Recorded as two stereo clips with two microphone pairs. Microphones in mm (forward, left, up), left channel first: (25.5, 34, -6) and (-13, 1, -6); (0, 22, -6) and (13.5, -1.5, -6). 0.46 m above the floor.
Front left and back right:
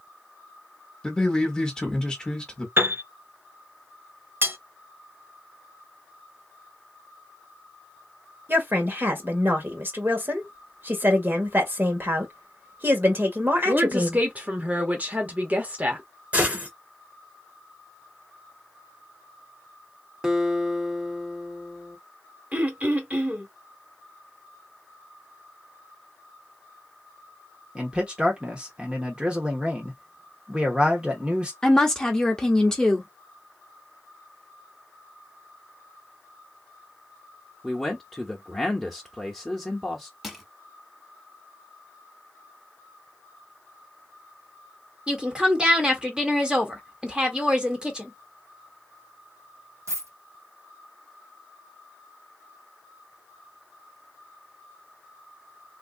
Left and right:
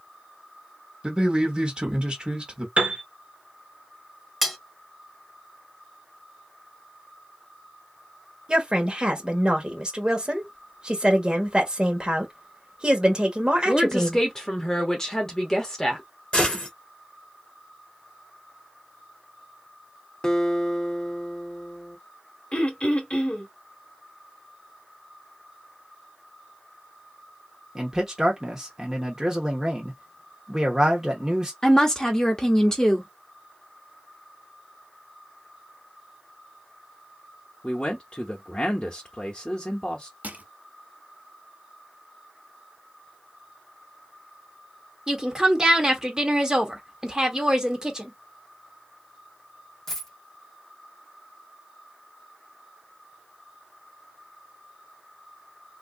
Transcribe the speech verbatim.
Did they leave these two industries to the... Your friend has been naughty, Mister Wilson, she said again with that same pout. He has been taking more atropine. Words escaped from her which had to be guessed at. In pitch darkness and in a drizzling rain, we arrived at New... I must have your opinion, too. We went to the grandest places in Boston. You can come down after dinner is over and have yours in the kitchen.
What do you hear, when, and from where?
1.0 s a man speaking: 30° right, 1.5 m
2.8 s a piano: 100° right, 1.3 m
4.4 s cutlery clinking: 140° right, 0.5 m
8.5 s a woman speaking: 110° right, 1.2 m
13.7 s a woman speaking: 175° right, 0.9 m
16.3 s a gunshot: 170° left, 2 m
20.2 s a guitar: 155° left, 0.6 m
22.5 s throat clearing: 165° left, 1.0 m
27.8 s a man speaking: 105° right, 1.0 m
31.6 s a woman speaking: 100° left, 1.0 m
37.6 s a man speaking: 125° left, 0.9 m
40.2 s crushing: 55° right, 1.1 m
45.1 s a woman speaking: 90° right, 1.4 m
49.9 s a dropped coin: 160° right, 1.9 m